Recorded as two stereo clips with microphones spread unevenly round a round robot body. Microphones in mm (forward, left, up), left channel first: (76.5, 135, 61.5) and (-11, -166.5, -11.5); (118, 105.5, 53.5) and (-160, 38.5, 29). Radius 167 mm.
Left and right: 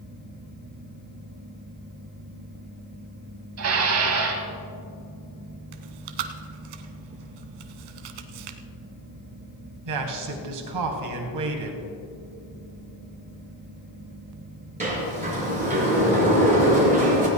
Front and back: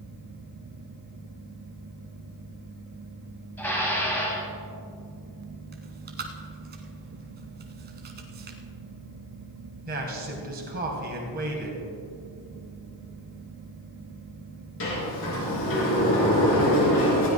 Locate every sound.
3.6 s dishes clattering: 70° right, 1.7 m
5.7 s chewing: 105° right, 1.0 m
9.9 s a man speaking: 105° right, 2.5 m
14.8 s a sliding door: 40° right, 4 m